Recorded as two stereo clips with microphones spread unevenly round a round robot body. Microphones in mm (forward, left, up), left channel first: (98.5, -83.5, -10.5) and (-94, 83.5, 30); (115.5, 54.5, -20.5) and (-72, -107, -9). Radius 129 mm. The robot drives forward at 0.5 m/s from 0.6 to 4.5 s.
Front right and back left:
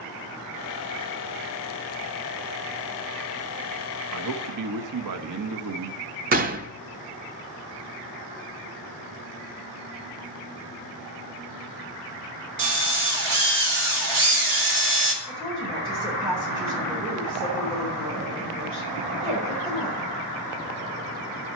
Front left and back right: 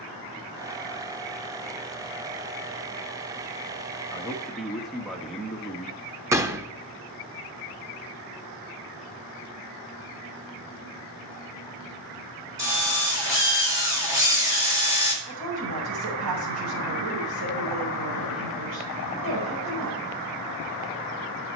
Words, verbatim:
I hope to be with you by the end of the week. I told you not to sit passengers on the roof, said the little girl in English. There, come on.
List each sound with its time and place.
4.1 s a man speaking: 120° left, 1.0 m; by 6.0 s 130° left, 1.1 m
6.3 s a gunshot: 150° left, 0.6 m
12.6 s a drill: 145° left, 4 m
15.2 s a woman speaking: 150° right, 4 m